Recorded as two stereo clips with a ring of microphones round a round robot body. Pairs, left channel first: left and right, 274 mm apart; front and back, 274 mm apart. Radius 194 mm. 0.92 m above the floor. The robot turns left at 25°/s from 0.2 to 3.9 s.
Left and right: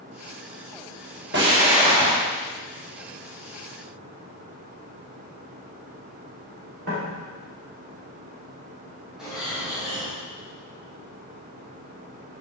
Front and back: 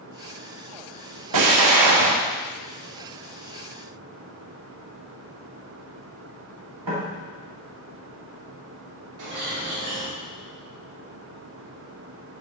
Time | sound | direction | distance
1.3 | an explosion | 155° right | 1.1 m
6.9 | knocking | 150° right | 2.5 m
9.2 | a bird | straight behind | 3 m